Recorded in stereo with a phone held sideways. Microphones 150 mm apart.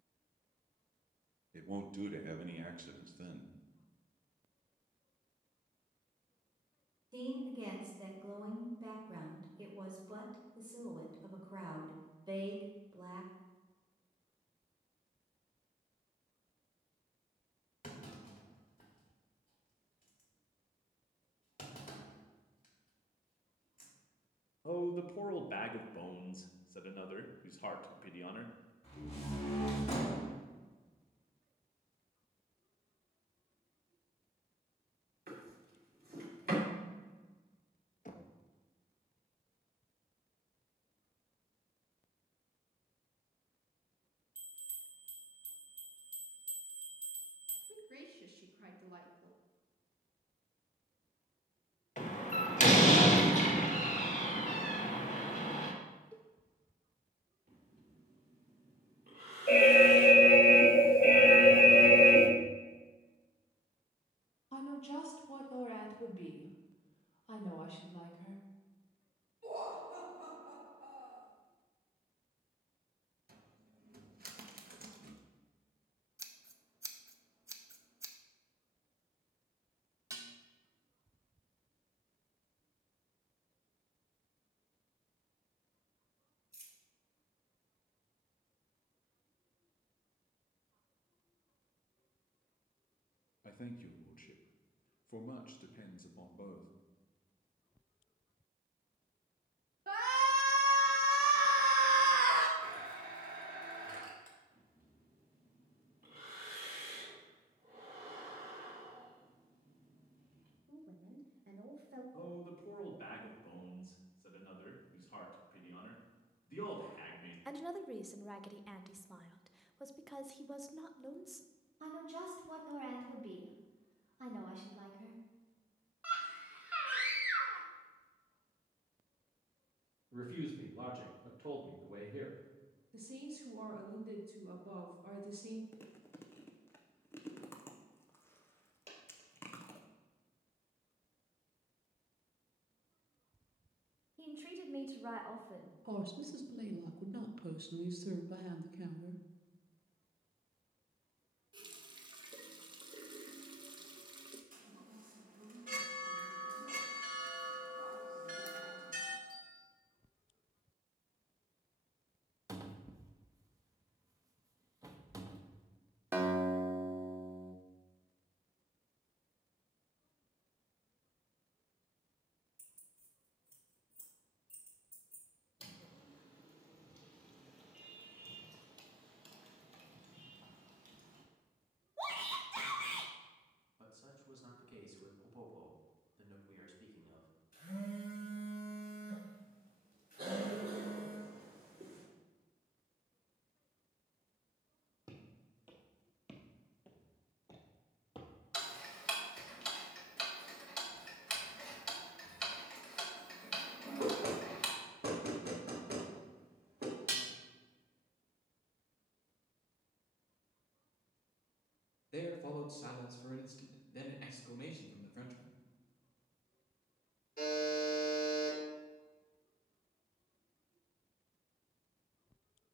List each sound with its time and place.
1.5 s a man speaking: 60° right (ahead or behind), 0.6 m
7.1 s a woman speaking: 25° right (ahead or behind), 1.4 m
17.8 s a clunk: 60° left (ahead or behind), 1.5 m
24.6 s a man speaking: 60° left (ahead or behind), 0.7 m
28.8 s a door slam: 40° left (ahead or behind), 1.9 m
35.3 s a drawer: 70° right (ahead or behind), 1.9 m
38.0 s knocking: 55° left (ahead or behind), 0.7 m
44.4 s a bell: 65° right (ahead or behind), 1.5 m
47.7 s a woman speaking: 85° right, 1.3 m
52.0 s a door slam: 50° left (ahead or behind), 1.0 m
56.1 s a cowbell: 10° left (ahead or behind), 0.6 m
57.5 s breathing: 75° right (ahead or behind), 2.0 m
59.5 s an alarm: 65° left (ahead or behind), 0.8 m
64.5 s a woman speaking: 40° left (ahead or behind), 1.4 m
69.4 s laughter: 85° right, 3.5 m
73.3 s a cupboard door: 70° right (ahead or behind), 0.8 m
76.2 s scissors: 20° right (ahead or behind), 0.6 m
80.1 s dishes clattering: 20° right (ahead or behind), 0.7 m
86.5 s a dropped coin: 75° right (ahead or behind), 2.0 m
93.4 s a man speaking: 60° left (ahead or behind), 0.7 m
99.9 s a shout: 70° right (ahead or behind), 0.8 m
102.6 s a blender: 60° right (ahead or behind), 1.7 m
104.5 s breathing: 80° right, 3 m
110.7 s a woman speaking: 85° right, 1.2 m
112.1 s a man speaking: 70° left (ahead or behind), 1.9 m
117.5 s a woman speaking: centre (ahead or behind), 0.6 m
121.8 s a woman speaking: 50° right (ahead or behind), 1.0 m
126.0 s a scream: 10° right (ahead or behind), 1.3 m
130.1 s a man speaking: 75° right (ahead or behind), 2 m
132.9 s a woman speaking: 80° right, 1.5 m
135.7 s chewing: 15° left (ahead or behind), 0.7 m
138.9 s a dropped coin: 45° right (ahead or behind), 2 m
144.2 s a woman speaking: 15° right (ahead or behind), 0.9 m
145.8 s a woman speaking: 75° right (ahead or behind), 0.8 m
151.5 s a running tap: 30° right (ahead or behind), 0.6 m
154.5 s a chime: 60° right (ahead or behind), 1.0 m
159.3 s a bell: 70° right (ahead or behind), 3 m
162.5 s a cupboard door: 20° right (ahead or behind), 0.6 m
166.1 s a guitar: 15° right (ahead or behind), 0.8 m
172.6 s keys jangling: 80° right, 3 m
175.6 s footsteps: 35° left (ahead or behind), 2.5 m; by 181.2 s 60° right (ahead or behind), 3 m
182.0 s a shout: 15° right (ahead or behind), 0.5 m
183.8 s a man speaking: 40° right (ahead or behind), 1.8 m
187.5 s a phone buzzing: 70° left (ahead or behind), 2.5 m
190.2 s a cough: 70° right (ahead or behind), 2.5 m
195.1 s footsteps: 20° right (ahead or behind), 1.6 m; by 199.5 s 50° left (ahead or behind), 1.8 m
198.5 s ticking: 5° left (ahead or behind), 1.4 m
204.0 s knocking: 85° right, 1.7 m
207.1 s dishes clattering: 15° right (ahead or behind), 1.0 m
212.1 s a man speaking: 80° left, 1.4 m
217.4 s a buzzer: 70° left (ahead or behind), 3 m